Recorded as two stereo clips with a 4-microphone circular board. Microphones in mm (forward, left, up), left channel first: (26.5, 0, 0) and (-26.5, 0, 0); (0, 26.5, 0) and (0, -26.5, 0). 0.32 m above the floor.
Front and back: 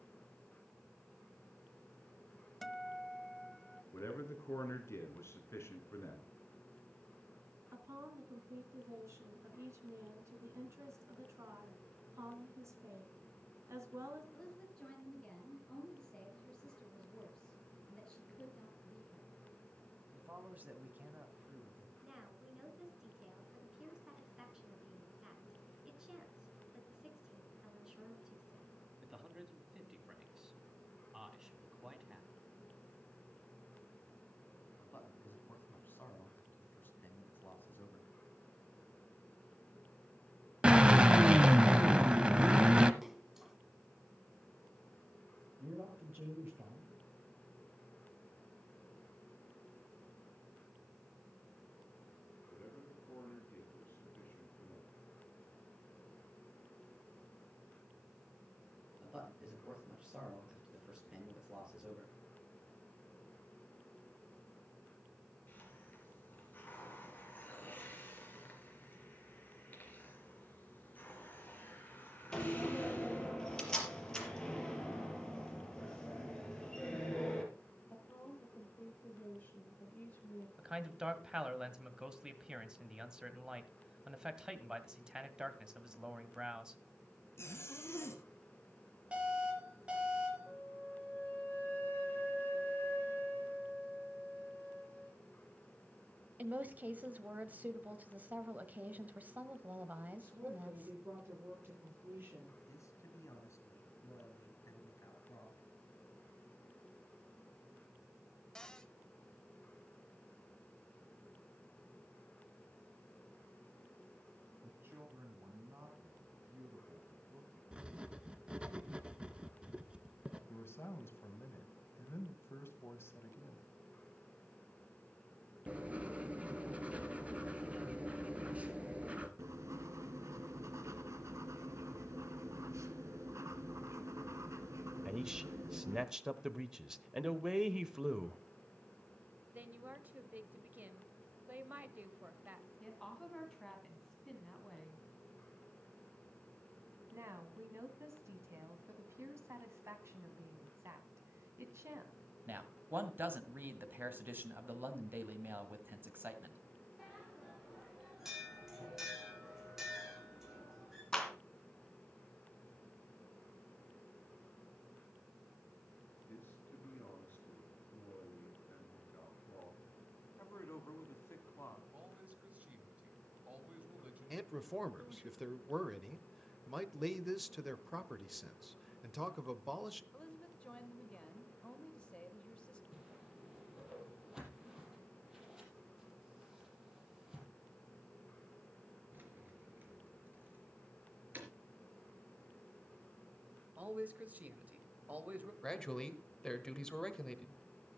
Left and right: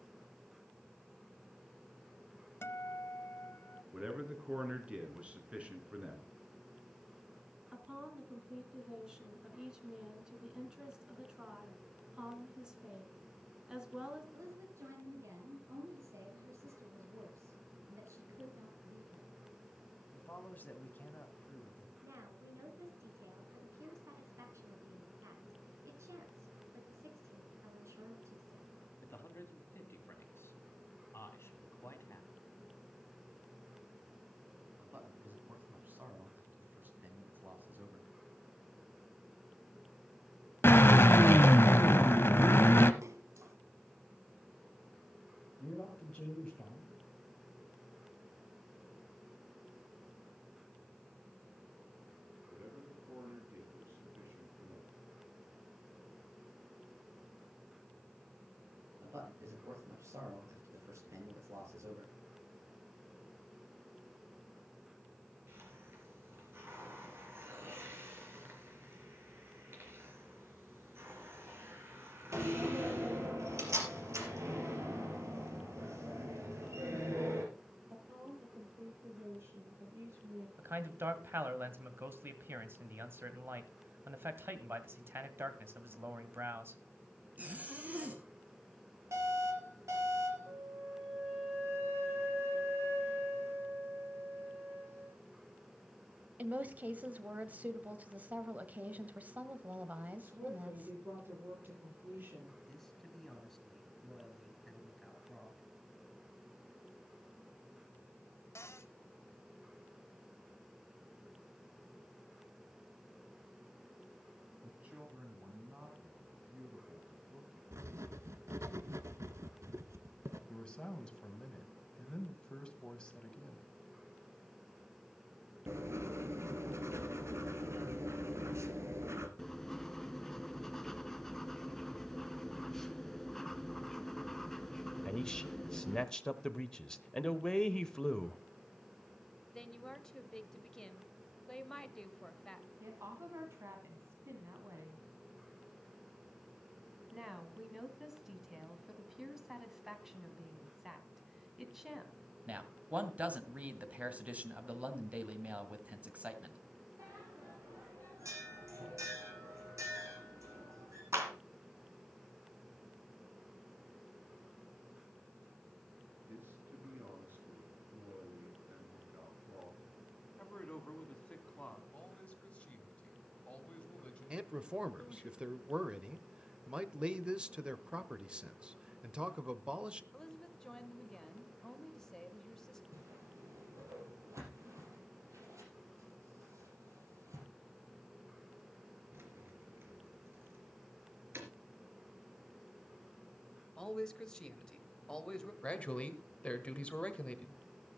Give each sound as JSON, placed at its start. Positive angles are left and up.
{"t": 2.6, "sound": "a guitar", "azimuth_deg": 90, "distance_m": 0.6}
{"t": 3.9, "sound": "a man speaking", "azimuth_deg": -25, "distance_m": 3.0}
{"t": 7.7, "sound": "a woman speaking", "azimuth_deg": -165, "distance_m": 3.5}
{"t": 14.3, "sound": "a woman speaking", "azimuth_deg": -75, "distance_m": 6.0}
{"t": 20.1, "sound": "a man speaking", "azimuth_deg": 135, "distance_m": 1.9}
{"t": 22.0, "sound": "a woman speaking", "azimuth_deg": -105, "distance_m": 4.5}
{"t": 29.0, "sound": "a man speaking", "azimuth_deg": 105, "distance_m": 2.5}
{"t": 34.8, "sound": "a man speaking", "azimuth_deg": -45, "distance_m": 2.5}
{"t": 40.6, "sound": "a drill", "azimuth_deg": 115, "distance_m": 1.1}
{"t": 43.0, "sound": "a splash", "azimuth_deg": -95, "distance_m": 0.9}
{"t": 45.6, "sound": "a man speaking", "azimuth_deg": 150, "distance_m": 2.5}
{"t": 52.5, "sound": "a man speaking", "azimuth_deg": -55, "distance_m": 7.0}
{"t": 59.0, "sound": "a man speaking", "azimuth_deg": -105, "distance_m": 7.0}
{"t": 65.5, "sound": "a hiss", "azimuth_deg": -55, "distance_m": 4.5}
{"t": 72.3, "sound": "a door slam", "azimuth_deg": -75, "distance_m": 4.0}
{"t": 77.9, "sound": "a woman speaking", "azimuth_deg": -60, "distance_m": 6.0}
{"t": 80.6, "sound": "a man speaking", "azimuth_deg": -110, "distance_m": 1.7}
{"t": 87.4, "sound": "a zipper", "azimuth_deg": -35, "distance_m": 3.0}
{"t": 89.1, "sound": "an alarm", "azimuth_deg": -115, "distance_m": 4.5}
{"t": 90.5, "sound": "a flute", "azimuth_deg": -60, "distance_m": 5.0}
{"t": 96.4, "sound": "a woman speaking", "azimuth_deg": -140, "distance_m": 1.5}
{"t": 100.2, "sound": "a woman speaking", "azimuth_deg": -140, "distance_m": 9.0}
{"t": 102.7, "sound": "a man speaking", "azimuth_deg": 0, "distance_m": 4.5}
{"t": 108.5, "sound": "a cupboard door", "azimuth_deg": 75, "distance_m": 1.1}
{"t": 114.6, "sound": "a man speaking", "azimuth_deg": -150, "distance_m": 2.5}
{"t": 117.7, "sound": "writing", "azimuth_deg": -110, "distance_m": 0.9}
{"t": 120.5, "sound": "a man speaking", "azimuth_deg": 20, "distance_m": 2.0}
{"t": 125.7, "sound": "writing", "azimuth_deg": -115, "distance_m": 1.3}
{"t": 129.4, "sound": "writing", "azimuth_deg": 170, "distance_m": 1.1}
{"t": 135.1, "sound": "a man speaking", "azimuth_deg": 135, "distance_m": 0.9}
{"t": 139.5, "sound": "a woman speaking", "azimuth_deg": 155, "distance_m": 1.2}
{"t": 142.8, "sound": "a woman speaking", "azimuth_deg": -80, "distance_m": 2.0}
{"t": 147.1, "sound": "a woman speaking", "azimuth_deg": -175, "distance_m": 2.5}
{"t": 152.5, "sound": "a man speaking", "azimuth_deg": -145, "distance_m": 1.8}
{"t": 157.0, "sound": "a bell", "azimuth_deg": -100, "distance_m": 7.5}
{"t": 161.1, "sound": "a clap", "azimuth_deg": -75, "distance_m": 3.5}
{"t": 166.3, "sound": "a man speaking", "azimuth_deg": -50, "distance_m": 6.0}
{"t": 170.4, "sound": "a man speaking", "azimuth_deg": 25, "distance_m": 2.5}
{"t": 171.9, "sound": "a man speaking", "azimuth_deg": 140, "distance_m": 2.0}
{"t": 174.3, "sound": "a man speaking", "azimuth_deg": -100, "distance_m": 0.8}
{"t": 180.1, "sound": "a woman speaking", "azimuth_deg": 30, "distance_m": 1.4}
{"t": 182.9, "sound": "a whoosh", "azimuth_deg": -105, "distance_m": 6.0}
{"t": 189.1, "sound": "keys jangling", "azimuth_deg": -130, "distance_m": 3.5}
{"t": 193.8, "sound": "a man speaking", "azimuth_deg": 150, "distance_m": 1.2}
{"t": 195.6, "sound": "a man speaking", "azimuth_deg": 65, "distance_m": 1.6}